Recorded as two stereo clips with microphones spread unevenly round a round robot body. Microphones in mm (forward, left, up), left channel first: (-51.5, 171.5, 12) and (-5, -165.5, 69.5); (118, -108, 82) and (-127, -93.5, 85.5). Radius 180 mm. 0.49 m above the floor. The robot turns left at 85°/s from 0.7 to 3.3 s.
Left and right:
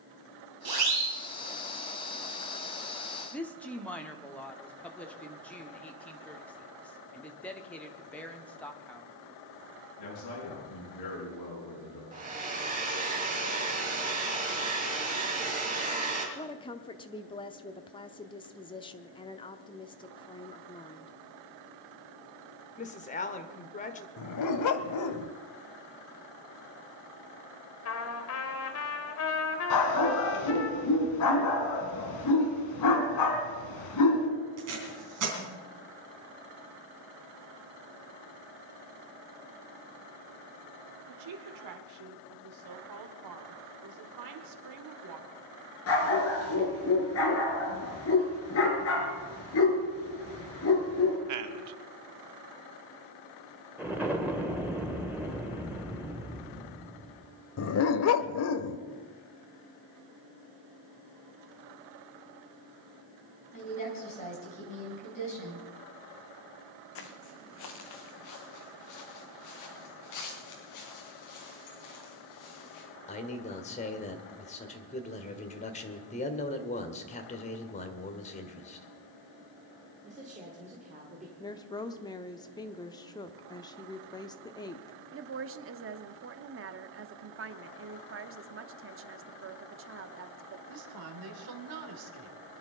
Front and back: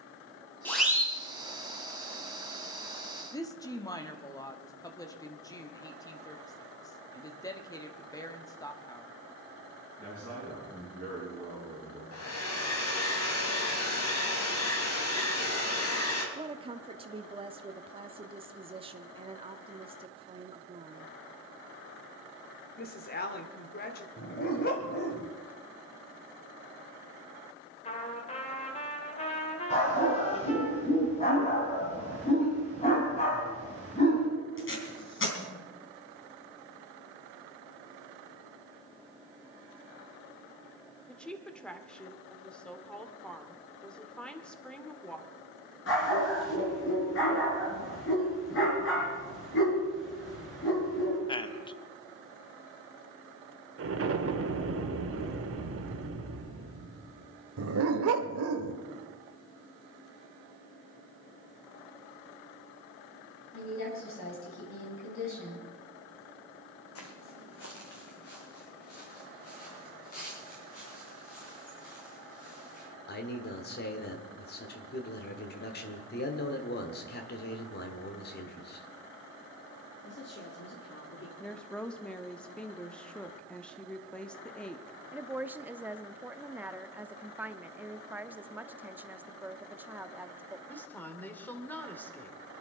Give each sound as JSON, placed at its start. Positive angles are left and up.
{"t": 0.7, "sound": "a siren", "azimuth_deg": -85, "distance_m": 6.0}
{"t": 3.3, "sound": "a woman speaking", "azimuth_deg": 45, "distance_m": 1.2}
{"t": 10.0, "sound": "a man speaking", "azimuth_deg": 80, "distance_m": 6.0}
{"t": 12.1, "sound": "a hair dryer", "azimuth_deg": -10, "distance_m": 3.0}
{"t": 16.4, "sound": "a woman speaking", "azimuth_deg": 135, "distance_m": 0.8}
{"t": 22.8, "sound": "a woman speaking", "azimuth_deg": 40, "distance_m": 1.3}
{"t": 24.2, "sound": "a dog barking", "azimuth_deg": 55, "distance_m": 0.9}
{"t": 27.9, "sound": "a trumpet", "azimuth_deg": 60, "distance_m": 1.7}
{"t": 29.7, "sound": "a dog barking", "azimuth_deg": 65, "distance_m": 2.5}
{"t": 34.6, "sound": "tape being pulled", "azimuth_deg": -35, "distance_m": 4.0}
{"t": 41.1, "sound": "a woman speaking", "azimuth_deg": -90, "distance_m": 2.0}
{"t": 45.9, "sound": "a dog barking", "azimuth_deg": 45, "distance_m": 3.0}
{"t": 51.3, "sound": "a man speaking", "azimuth_deg": -65, "distance_m": 0.9}
{"t": 53.8, "sound": "an explosion", "azimuth_deg": -170, "distance_m": 1.6}
{"t": 57.6, "sound": "a dog barking", "azimuth_deg": 145, "distance_m": 0.7}
{"t": 63.5, "sound": "a woman speaking", "azimuth_deg": 30, "distance_m": 5.0}
{"t": 67.0, "sound": "footsteps", "azimuth_deg": 45, "distance_m": 1.3}
{"t": 73.1, "sound": "a man speaking", "azimuth_deg": 35, "distance_m": 1.5}
{"t": 80.0, "sound": "a woman speaking", "azimuth_deg": -10, "distance_m": 1.8}
{"t": 81.4, "sound": "a woman speaking", "azimuth_deg": 75, "distance_m": 0.9}
{"t": 85.1, "sound": "a woman speaking", "azimuth_deg": -105, "distance_m": 0.8}
{"t": 90.7, "sound": "a woman speaking", "azimuth_deg": -85, "distance_m": 2.0}